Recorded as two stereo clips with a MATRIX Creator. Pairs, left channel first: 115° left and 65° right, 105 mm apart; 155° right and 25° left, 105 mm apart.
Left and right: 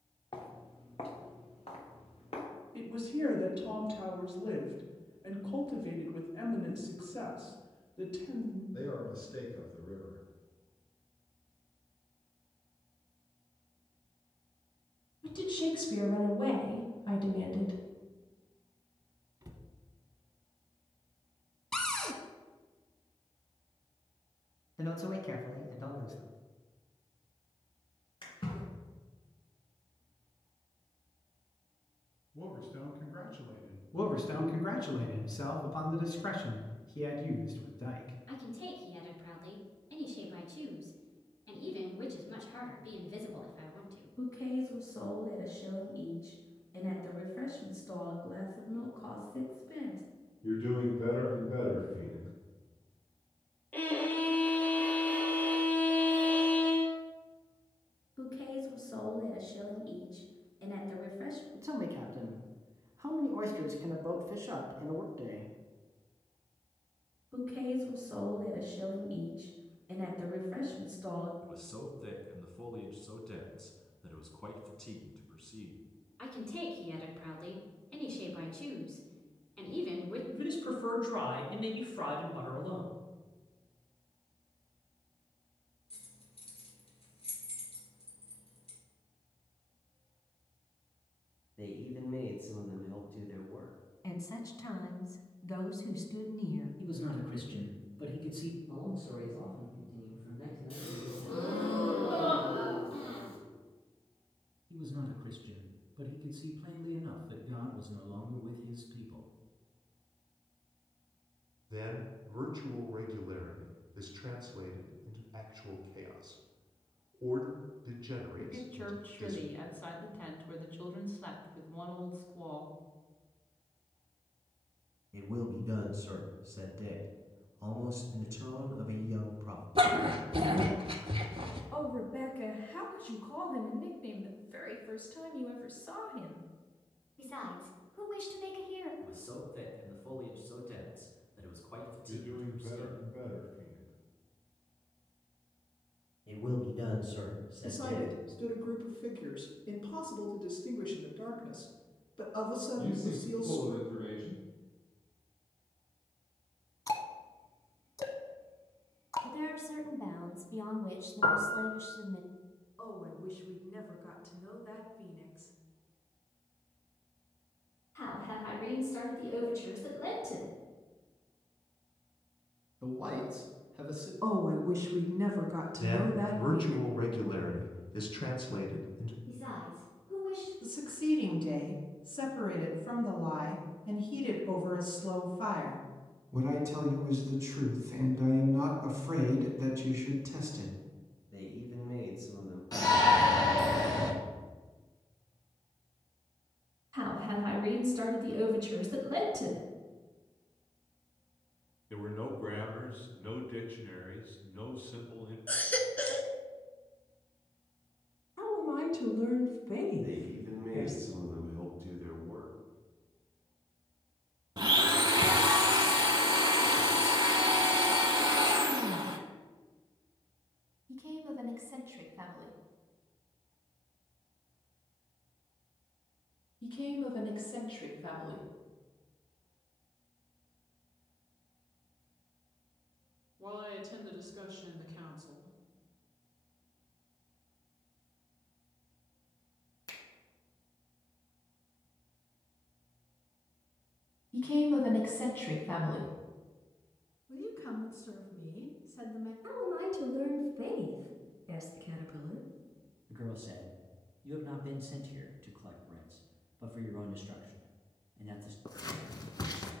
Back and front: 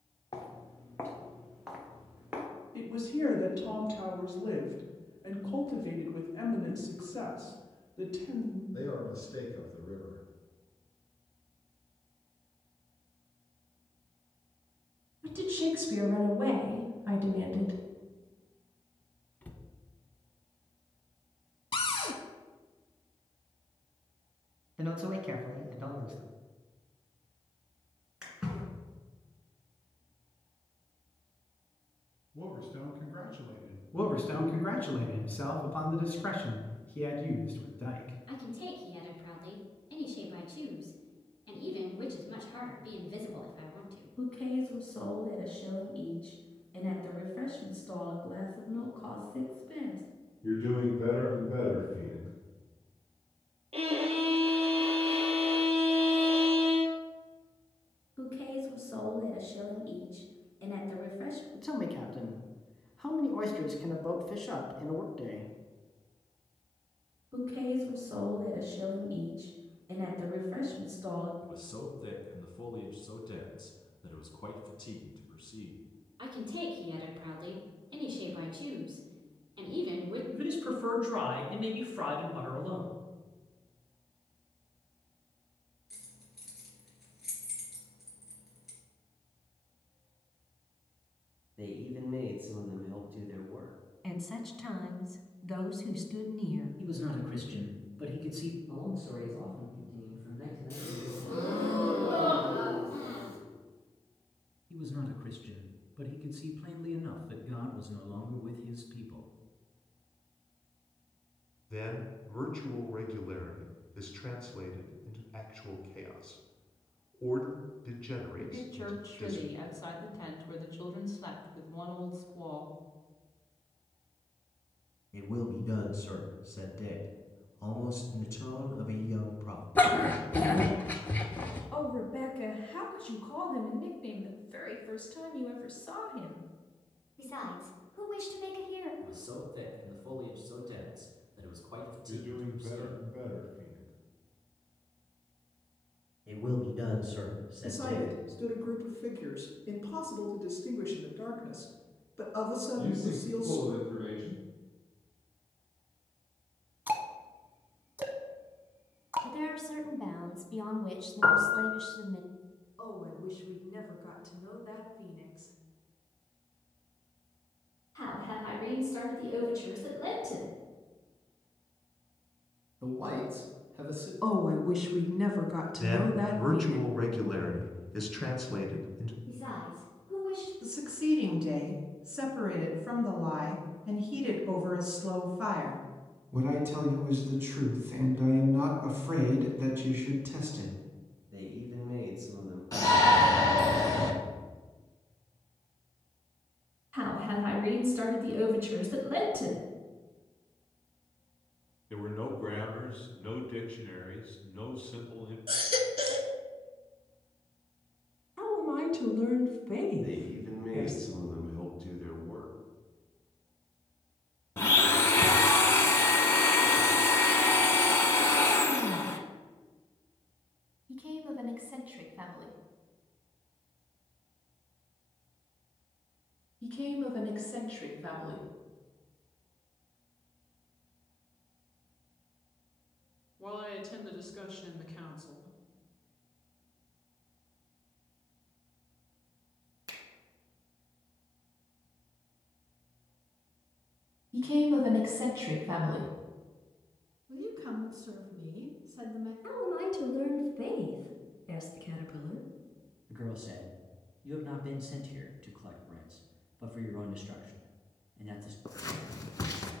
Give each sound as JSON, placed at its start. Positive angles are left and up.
{"t": 0.3, "sound": "footsteps", "azimuth_deg": 150, "distance_m": 2.0}
{"t": 2.7, "sound": "a woman speaking", "azimuth_deg": 155, "distance_m": 3.0}
{"t": 8.7, "sound": "a man speaking", "azimuth_deg": 155, "distance_m": 2.5}
{"t": 15.2, "sound": "a woman speaking", "azimuth_deg": 90, "distance_m": 3.0}
{"t": 19.4, "sound": "a cupboard door", "azimuth_deg": -95, "distance_m": 0.6}
{"t": 21.7, "sound": "a cupboard door", "azimuth_deg": -165, "distance_m": 0.7}
{"t": 24.8, "sound": "a man speaking", "azimuth_deg": 95, "distance_m": 1.5}
{"t": 28.2, "sound": "a splash", "azimuth_deg": 105, "distance_m": 2.0}
{"t": 32.3, "sound": "a man speaking", "azimuth_deg": 160, "distance_m": 3.0}
{"t": 33.9, "sound": "a man speaking", "azimuth_deg": 135, "distance_m": 1.4}
{"t": 38.3, "sound": "a woman speaking", "azimuth_deg": 160, "distance_m": 2.5}
{"t": 44.2, "sound": "a woman speaking", "azimuth_deg": 130, "distance_m": 1.5}
{"t": 50.4, "sound": "a man speaking", "azimuth_deg": 145, "distance_m": 3.0}
{"t": 53.7, "sound": "a violin", "azimuth_deg": 40, "distance_m": 0.8}
{"t": 58.2, "sound": "a woman speaking", "azimuth_deg": 145, "distance_m": 2.0}
{"t": 61.5, "sound": "a man speaking", "azimuth_deg": -75, "distance_m": 1.4}
{"t": 67.3, "sound": "a woman speaking", "azimuth_deg": -5, "distance_m": 1.7}
{"t": 71.4, "sound": "a man speaking", "azimuth_deg": -165, "distance_m": 1.7}
{"t": 76.2, "sound": "a woman speaking", "azimuth_deg": 35, "distance_m": 2.0}
{"t": 80.3, "sound": "a man speaking", "azimuth_deg": 100, "distance_m": 2.5}
{"t": 85.9, "sound": "keys jangling", "azimuth_deg": 110, "distance_m": 2.5}
{"t": 91.6, "sound": "a man speaking", "azimuth_deg": 65, "distance_m": 1.0}
{"t": 94.0, "sound": "a woman speaking", "azimuth_deg": 115, "distance_m": 1.1}
{"t": 96.8, "sound": "a man speaking", "azimuth_deg": 110, "distance_m": 2.5}
{"t": 98.7, "sound": "a man speaking", "azimuth_deg": 110, "distance_m": 2.5}
{"t": 100.7, "sound": "a gasp", "azimuth_deg": 135, "distance_m": 2.5}
{"t": 104.7, "sound": "a man speaking", "azimuth_deg": -70, "distance_m": 1.9}
{"t": 111.7, "sound": "a man speaking", "azimuth_deg": -80, "distance_m": 1.5}
{"t": 118.4, "sound": "a woman speaking", "azimuth_deg": 175, "distance_m": 1.4}
{"t": 125.1, "sound": "a man speaking", "azimuth_deg": -110, "distance_m": 1.4}
{"t": 129.8, "sound": "a dog barking", "azimuth_deg": -85, "distance_m": 0.9}
{"t": 131.7, "sound": "a woman speaking", "azimuth_deg": 150, "distance_m": 1.2}
{"t": 137.2, "sound": "a woman speaking", "azimuth_deg": 175, "distance_m": 1.8}
{"t": 139.0, "sound": "a man speaking", "azimuth_deg": 50, "distance_m": 2.0}
{"t": 142.1, "sound": "a man speaking", "azimuth_deg": 90, "distance_m": 1.0}
{"t": 146.3, "sound": "a man speaking", "azimuth_deg": 105, "distance_m": 3.0}
{"t": 147.6, "sound": "a woman speaking", "azimuth_deg": 140, "distance_m": 2.5}
{"t": 152.8, "sound": "a man speaking", "azimuth_deg": 105, "distance_m": 2.0}
{"t": 156.9, "sound": "ticking", "azimuth_deg": 85, "distance_m": 0.7}
{"t": 159.2, "sound": "a woman speaking", "azimuth_deg": 125, "distance_m": 1.0}
{"t": 161.2, "sound": "a piano", "azimuth_deg": 115, "distance_m": 1.1}
{"t": 162.8, "sound": "a woman speaking", "azimuth_deg": 170, "distance_m": 2.0}
{"t": 167.9, "sound": "a woman speaking", "azimuth_deg": 160, "distance_m": 2.0}
{"t": 172.8, "sound": "a man speaking", "azimuth_deg": -5, "distance_m": 1.4}
{"t": 174.2, "sound": "a woman speaking", "azimuth_deg": -60, "distance_m": 1.2}
{"t": 175.8, "sound": "a man speaking", "azimuth_deg": 115, "distance_m": 1.6}
{"t": 179.3, "sound": "a woman speaking", "azimuth_deg": 160, "distance_m": 3.0}
{"t": 180.6, "sound": "a woman speaking", "azimuth_deg": 105, "distance_m": 2.5}
{"t": 186.3, "sound": "a man speaking", "azimuth_deg": -30, "distance_m": 1.6}
{"t": 191.3, "sound": "a man speaking", "azimuth_deg": 70, "distance_m": 2.0}
{"t": 192.7, "sound": "a shout", "azimuth_deg": 155, "distance_m": 1.8}
{"t": 196.9, "sound": "a woman speaking", "azimuth_deg": -40, "distance_m": 1.7}
{"t": 201.9, "sound": "a man speaking", "azimuth_deg": 145, "distance_m": 1.4}
{"t": 205.5, "sound": "a baby crying", "azimuth_deg": 40, "distance_m": 0.6}
{"t": 208.4, "sound": "a woman speaking", "azimuth_deg": 125, "distance_m": 1.3}
{"t": 210.0, "sound": "a man speaking", "azimuth_deg": -85, "distance_m": 1.7}
{"t": 214.6, "sound": "a blender", "azimuth_deg": -95, "distance_m": 0.6}
{"t": 220.9, "sound": "a woman speaking", "azimuth_deg": -35, "distance_m": 1.1}
{"t": 226.6, "sound": "a woman speaking", "azimuth_deg": 125, "distance_m": 3.0}
{"t": 233.4, "sound": "a woman speaking", "azimuth_deg": -75, "distance_m": 1.5}
{"t": 239.9, "sound": "a finger snap", "azimuth_deg": 70, "distance_m": 1.5}
{"t": 244.3, "sound": "a woman speaking", "azimuth_deg": 55, "distance_m": 1.2}
{"t": 247.3, "sound": "a woman speaking", "azimuth_deg": 60, "distance_m": 1.6}
{"t": 249.4, "sound": "a woman speaking", "azimuth_deg": -110, "distance_m": 1.4}
{"t": 253.1, "sound": "a man speaking", "azimuth_deg": -45, "distance_m": 1.2}
{"t": 258.6, "sound": "scissors", "azimuth_deg": 155, "distance_m": 0.7}